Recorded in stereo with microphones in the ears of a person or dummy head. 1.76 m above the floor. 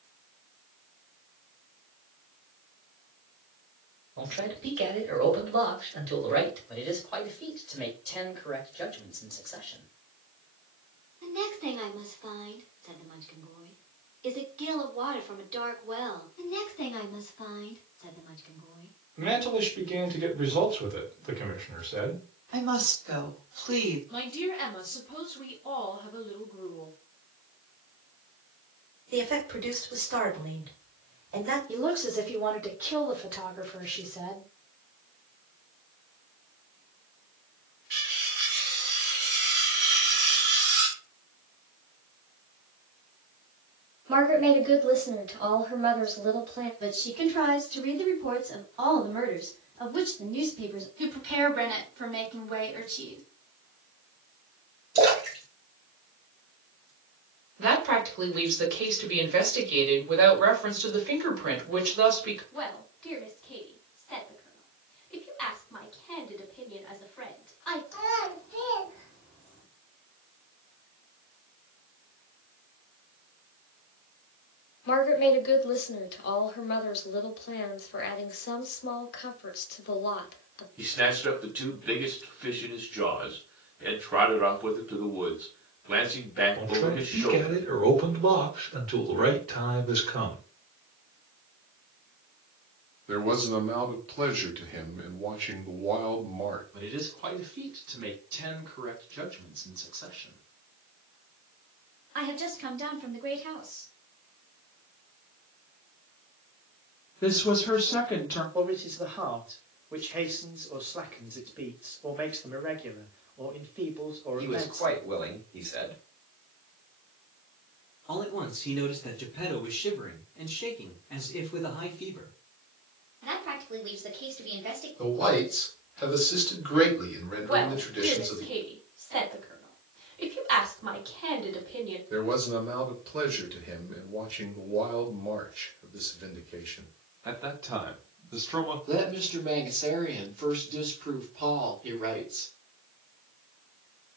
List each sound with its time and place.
4.2 s a man speaking: 70° right (ahead or behind), 1.5 m
6.7 s a man speaking: centre (ahead or behind), 1.1 m
11.2 s a woman speaking: 45° right (ahead or behind), 1.1 m
16.4 s a woman speaking: 55° left (ahead or behind), 0.9 m
19.2 s a man speaking: 45° right (ahead or behind), 1.1 m
22.5 s a woman speaking: 85° right, 1.1 m
24.1 s a woman speaking: centre (ahead or behind), 0.9 m
29.1 s a woman speaking: 70° right (ahead or behind), 1.4 m
31.7 s a woman speaking: 10° right (ahead or behind), 0.7 m
37.9 s cutlery clinking: 55° right (ahead or behind), 1.6 m
44.1 s a woman speaking: 25° right (ahead or behind), 0.7 m
46.8 s a woman speaking: 40° right (ahead or behind), 1.3 m
51.0 s a woman speaking: 70° right (ahead or behind), 1.4 m
55.0 s a splash: 20° right (ahead or behind), 1.7 m
57.6 s a woman speaking: 70° right (ahead or behind), 1.1 m
62.5 s a woman speaking: centre (ahead or behind), 1.5 m
67.9 s a child speaking: 5° left (ahead or behind), 1.2 m
74.9 s a woman speaking: 60° left (ahead or behind), 0.5 m
80.8 s a man speaking: 10° right (ahead or behind), 0.9 m
86.5 s a man speaking: 55° right (ahead or behind), 0.9 m
93.1 s a man speaking: 35° right (ahead or behind), 0.7 m
96.7 s a man speaking: 70° right (ahead or behind), 1.7 m
102.2 s a woman speaking: 45° right (ahead or behind), 0.7 m
107.2 s a woman speaking: 15° left (ahead or behind), 0.7 m
108.5 s a man speaking: 15° right (ahead or behind), 0.8 m
114.4 s a man speaking: 65° right (ahead or behind), 1.1 m
118.1 s a man speaking: 10° left (ahead or behind), 0.5 m
123.2 s a woman speaking: 65° right (ahead or behind), 1.1 m
125.0 s a man speaking: 5° right (ahead or behind), 1.3 m
127.5 s a woman speaking: 70° right (ahead or behind), 1.7 m
132.1 s a man speaking: 25° right (ahead or behind), 0.7 m
137.2 s a man speaking: 15° right (ahead or behind), 0.5 m
138.9 s a woman speaking: 45° right (ahead or behind), 1.0 m